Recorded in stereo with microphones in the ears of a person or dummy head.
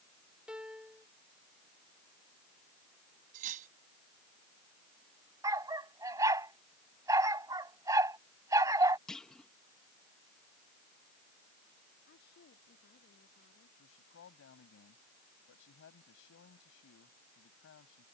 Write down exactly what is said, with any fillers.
Down again, but she hadn't a shilling to shoe for the crown she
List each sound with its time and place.
0.5 s a piano: 5° right (ahead or behind)
3.3 s cutlery clinking: 45° right (ahead or behind)
5.4 s a dog barking: 20° right (ahead or behind)
9.1 s a clunk: 5° left (ahead or behind)
12.1 s a woman speaking: 55° left (ahead or behind)
13.8 s a man speaking: 70° left (ahead or behind)